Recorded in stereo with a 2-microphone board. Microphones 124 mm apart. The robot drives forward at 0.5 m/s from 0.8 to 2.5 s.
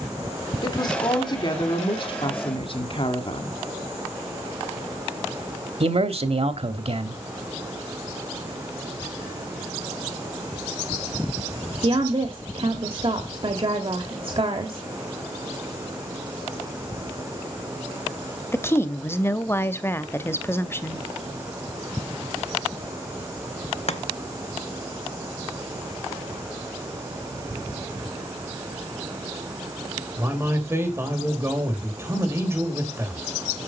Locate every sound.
0.6 s a woman speaking: 35° left (ahead or behind), 2.0 m; by 3.5 s 45° left (ahead or behind), 1.6 m
5.8 s a man speaking: 50° right (ahead or behind), 1.1 m
11.8 s a woman speaking: 45° right (ahead or behind), 1.3 m
18.5 s a woman speaking: 20° left (ahead or behind), 0.6 m
23.9 s chopping: 55° left (ahead or behind), 0.8 m
30.2 s a man speaking: 20° right (ahead or behind), 3 m